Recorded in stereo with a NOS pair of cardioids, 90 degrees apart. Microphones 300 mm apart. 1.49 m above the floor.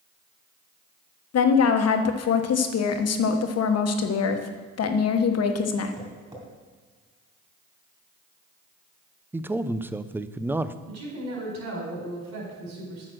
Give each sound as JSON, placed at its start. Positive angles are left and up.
{"t": 1.3, "sound": "a woman speaking", "azimuth_deg": 55, "distance_m": 1.2}
{"t": 6.0, "sound": "tapping", "azimuth_deg": -15, "distance_m": 3.5}
{"t": 9.3, "sound": "a man speaking", "azimuth_deg": -5, "distance_m": 0.5}
{"t": 10.9, "sound": "a woman speaking", "azimuth_deg": -60, "distance_m": 4.5}